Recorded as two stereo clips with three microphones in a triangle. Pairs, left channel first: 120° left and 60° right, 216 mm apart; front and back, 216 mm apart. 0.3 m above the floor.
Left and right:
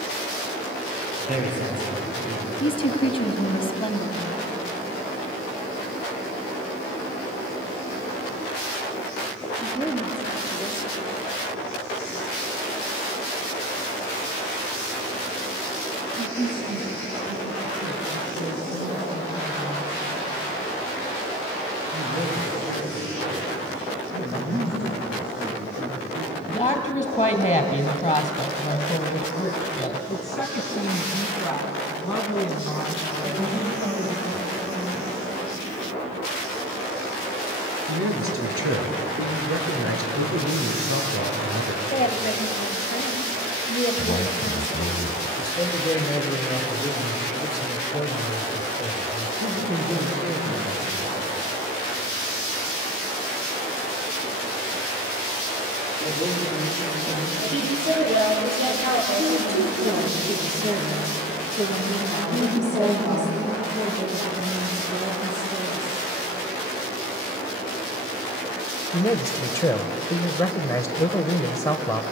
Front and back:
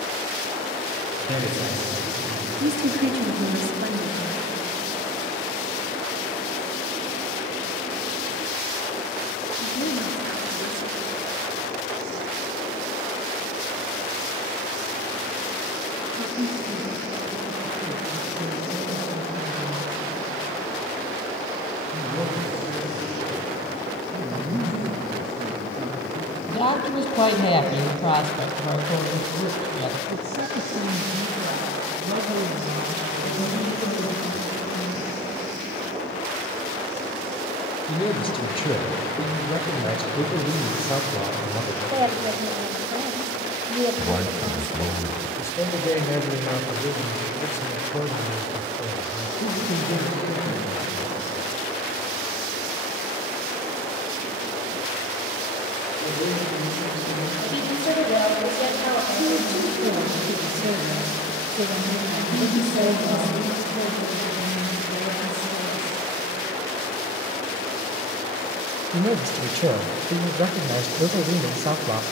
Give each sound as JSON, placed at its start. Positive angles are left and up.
{"t": 1.2, "sound": "a man speaking", "azimuth_deg": -115, "distance_m": 7.5}
{"t": 2.6, "sound": "a woman speaking", "azimuth_deg": 180, "distance_m": 2.5}
{"t": 9.6, "sound": "a woman speaking", "azimuth_deg": 5, "distance_m": 3.5}
{"t": 16.1, "sound": "a woman speaking", "azimuth_deg": -95, "distance_m": 4.0}
{"t": 21.9, "sound": "a man speaking", "azimuth_deg": -90, "distance_m": 8.0}
{"t": 26.5, "sound": "a woman speaking", "azimuth_deg": 50, "distance_m": 1.8}
{"t": 30.1, "sound": "a woman speaking", "azimuth_deg": -150, "distance_m": 3.0}
{"t": 33.2, "sound": "a woman speaking", "azimuth_deg": 5, "distance_m": 8.0}
{"t": 37.9, "sound": "a man speaking", "azimuth_deg": -65, "distance_m": 4.5}
{"t": 41.9, "sound": "a woman speaking", "azimuth_deg": 125, "distance_m": 1.3}
{"t": 44.0, "sound": "a man speaking", "azimuth_deg": 85, "distance_m": 1.5}
{"t": 45.4, "sound": "a man speaking", "azimuth_deg": 65, "distance_m": 1.7}
{"t": 49.4, "sound": "a man speaking", "azimuth_deg": -30, "distance_m": 6.0}
{"t": 56.0, "sound": "a woman speaking", "azimuth_deg": -10, "distance_m": 10.0}
{"t": 57.4, "sound": "a woman speaking", "azimuth_deg": -35, "distance_m": 6.0}
{"t": 59.2, "sound": "a woman speaking", "azimuth_deg": -120, "distance_m": 5.5}
{"t": 62.3, "sound": "a woman speaking", "azimuth_deg": -20, "distance_m": 6.5}
{"t": 68.9, "sound": "a man speaking", "azimuth_deg": 180, "distance_m": 0.9}